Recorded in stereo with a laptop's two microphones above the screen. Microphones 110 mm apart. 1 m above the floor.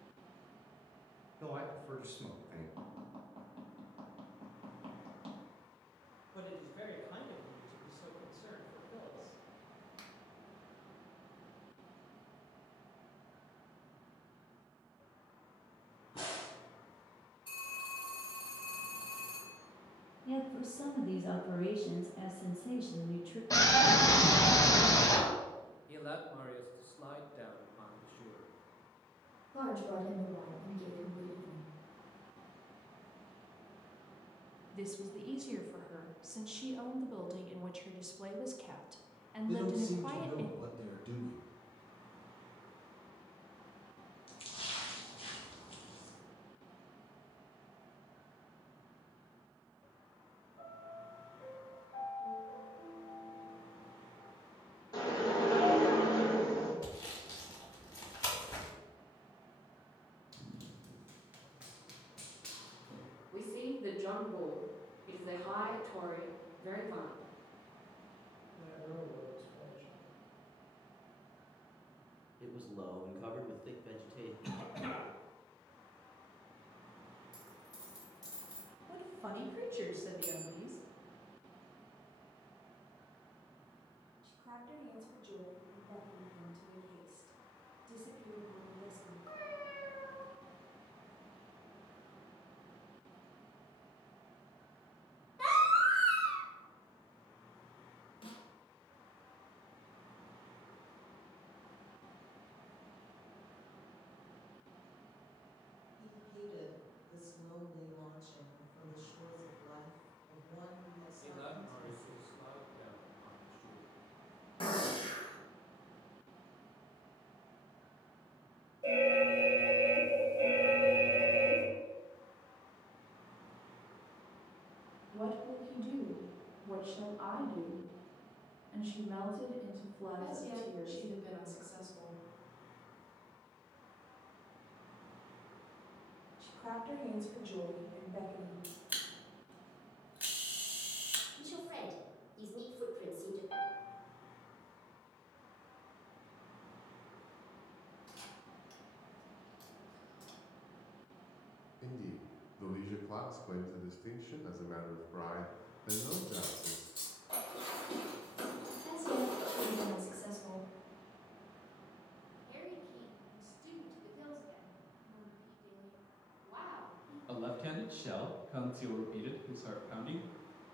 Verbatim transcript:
No, I prefer to smoke, thank you. But it is very kind of you to be so concerned for Phyllis. Yet for some of these operations, as sensationally tricky. He allowed Marius to slide down upon the shore. Marge brought him a wine and gave him good evening. This was the easier for her, since she owned the building in which her display was kept, and they lived in a quiet... They don't seem to know what they are doing. The John Bull. It is a high Tory, very fine. It was low and covered with thick vegetation. What funny creatures, said the Uglies. She clapped her hands for joy and beckoned them to make haste. Disappeared on the listening. This lonely launching from the shores of life of one who has he allowed Marius to slide down on the shore. What will he do? What shall I do? And she melted into floods of tears. She had been unsuccessful. Clapped her hands for joy and beckoned. Who's your friend? These neat footprints seem to... Indeed, the leisure class claims a distinction as a matter of pride, and no justice. As yet, she has been unsuccessful. Harry King, student to the Hills again. Wow. A left-handed shell, Council repeated, his heart pounding.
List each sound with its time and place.
1.4 s a man speaking: 25° right (ahead or behind), 0.9 m
2.8 s tapping: 70° right (ahead or behind), 0.9 m
6.3 s a woman speaking: 35° left (ahead or behind), 0.9 m
10.0 s a finger snap: 50° right (ahead or behind), 0.8 m
16.1 s a crack: 55° left (ahead or behind), 1.9 m
17.5 s a phone ringing: 55° left (ahead or behind), 1.4 m
20.2 s a woman speaking: 40° left (ahead or behind), 0.6 m
23.5 s a scream: 35° left (ahead or behind), 0.7 m
25.9 s a man speaking: 15° left (ahead or behind), 0.7 m
29.5 s a woman speaking: 25° left (ahead or behind), 1.3 m
34.7 s a woman speaking: 5° right (ahead or behind), 0.6 m
39.5 s a man speaking: 55° right (ahead or behind), 0.9 m
44.3 s a splash: 65° left (ahead or behind), 0.6 m
50.6 s a piano: 55° left (ahead or behind), 1.9 m
54.9 s a whoosh: 40° left (ahead or behind), 0.8 m
56.8 s sawing: 30° left (ahead or behind), 1.5 m
60.3 s running footsteps: 35° right (ahead or behind), 1.2 m; by 63.1 s 15° left (ahead or behind), 1.4 m
63.3 s a woman speaking: 30° right (ahead or behind), 1.0 m
68.6 s a man speaking: 5° right (ahead or behind), 1.8 m
72.4 s a man speaking: 10° right (ahead or behind), 0.8 m
74.4 s a cough: 5° left (ahead or behind), 1.1 m
77.3 s a dropped coin: 35° left (ahead or behind), 1.2 m
78.9 s a woman speaking: 25° right (ahead or behind), 0.7 m
80.2 s a bell: 15° right (ahead or behind), 0.7 m
84.2 s a woman speaking: 45° right (ahead or behind), 0.7 m
89.3 s a cat meowing: 45° left (ahead or behind), 0.8 m
95.4 s a baby crying: centre (ahead or behind), 0.7 m
98.2 s a snare drum: 55° left (ahead or behind), 0.5 m
106.0 s a woman speaking: 35° left (ahead or behind), 1.7 m
111.2 s a man speaking: 70° left (ahead or behind), 0.9 m
114.6 s a gunshot: 60° left (ahead or behind), 0.7 m
118.8 s an alarm: 40° right (ahead or behind), 0.7 m
125.1 s a woman speaking: 15° right (ahead or behind), 1.0 m
130.2 s a woman speaking: centre (ahead or behind), 1.5 m
136.4 s a woman speaking: 10° right (ahead or behind), 1.6 m
138.6 s a camera shutter: 15° right (ahead or behind), 0.9 m
141.4 s a woman speaking: 35° right (ahead or behind), 0.9 m
143.5 s a piano: 75° left (ahead or behind), 0.6 m
148.1 s a camera shutter: 55° left (ahead or behind), 1.9 m
151.8 s a man speaking: 35° left (ahead or behind), 0.5 m
155.9 s cutlery clinking: 50° left (ahead or behind), 1.1 m
157.3 s dishes clattering: 50° left (ahead or behind), 1.8 m
158.8 s a woman speaking: centre (ahead or behind), 1.7 m
162.5 s a woman speaking: 35° right (ahead or behind), 0.8 m
167.3 s a man speaking: 15° right (ahead or behind), 1.0 m